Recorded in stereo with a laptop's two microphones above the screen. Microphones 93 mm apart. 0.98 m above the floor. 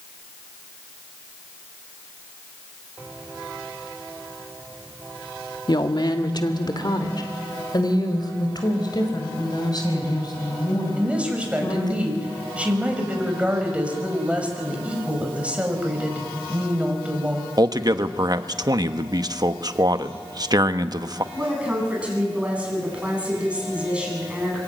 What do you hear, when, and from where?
5.7 s a woman speaking: 50° left (ahead or behind), 1.6 m; by 11.9 s 45° left (ahead or behind), 7.5 m
10.9 s a woman speaking: 15° right (ahead or behind), 5.5 m
17.6 s a man speaking: 45° right (ahead or behind), 1.2 m
21.3 s a woman speaking: 10° right (ahead or behind), 10 m